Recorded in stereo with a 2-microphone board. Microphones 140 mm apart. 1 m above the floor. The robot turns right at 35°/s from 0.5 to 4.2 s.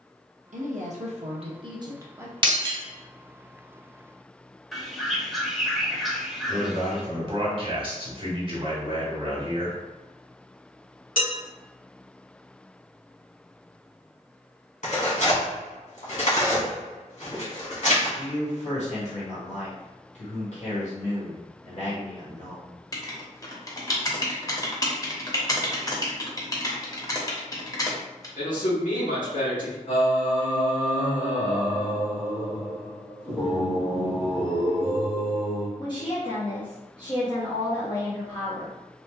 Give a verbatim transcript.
Enneads were formed in Egypt by Turned it on for the broadcasts and figured you might wag around here. To you first entering on life, to whom care is new and agony unknown. It'll suit me much better to... When she had done this, she had done all that lay in her power.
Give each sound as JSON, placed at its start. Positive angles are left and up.
{"t": 0.5, "sound": "a woman speaking", "azimuth_deg": -80, "distance_m": 0.8}
{"t": 2.4, "sound": "breaking glass", "side_deg": -35, "distance_m": 0.8}
{"t": 4.7, "sound": "a bird", "side_deg": 0, "distance_m": 0.6}
{"t": 6.5, "sound": "a man speaking", "side_deg": -40, "distance_m": 1.3}
{"t": 11.2, "sound": "dishes clattering", "side_deg": 85, "distance_m": 1.7}
{"t": 14.8, "sound": "tearing paper", "side_deg": 60, "distance_m": 1.6}
{"t": 18.2, "sound": "a man speaking", "side_deg": 60, "distance_m": 1.5}
{"t": 22.9, "sound": "writing", "side_deg": 25, "distance_m": 0.8}
{"t": 28.4, "sound": "a man speaking", "side_deg": 75, "distance_m": 1.9}
{"t": 29.9, "sound": "singing", "side_deg": 50, "distance_m": 1.4}
{"t": 35.8, "sound": "a woman speaking", "side_deg": 35, "distance_m": 0.8}